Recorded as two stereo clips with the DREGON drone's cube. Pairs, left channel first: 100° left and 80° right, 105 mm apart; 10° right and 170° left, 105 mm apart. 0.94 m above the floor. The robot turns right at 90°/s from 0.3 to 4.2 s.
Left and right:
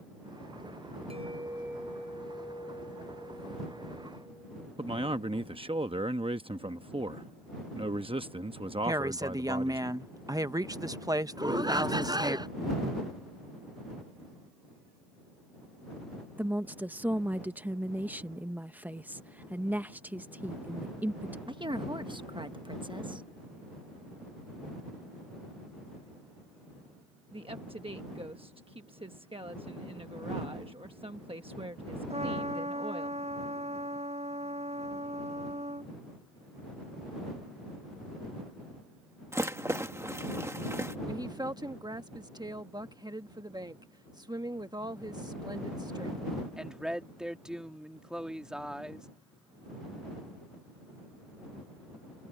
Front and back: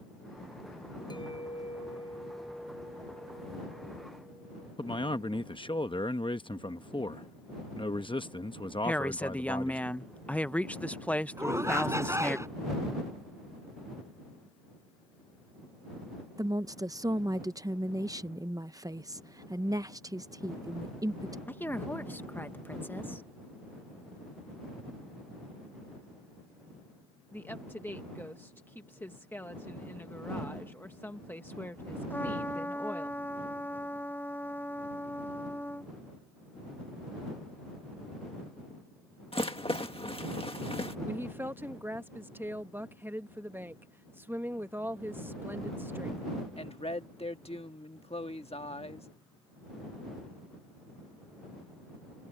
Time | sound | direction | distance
1.1 | a clink | 55° right | ?
4.8 | a man speaking | 50° right | ?
8.8 | a woman speaking | 80° right | ?
11.4 | a shout | 130° right | ?
16.4 | a woman speaking | 145° right | ?
21.5 | a woman speaking | 80° right | ?
27.3 | a woman speaking | 80° right | ?
32.1 | a trumpet | 80° right | ?
39.3 | a rattle | 20° right | ?
41.1 | a woman speaking | 120° right | ?
46.6 | a woman speaking | 5° left | ?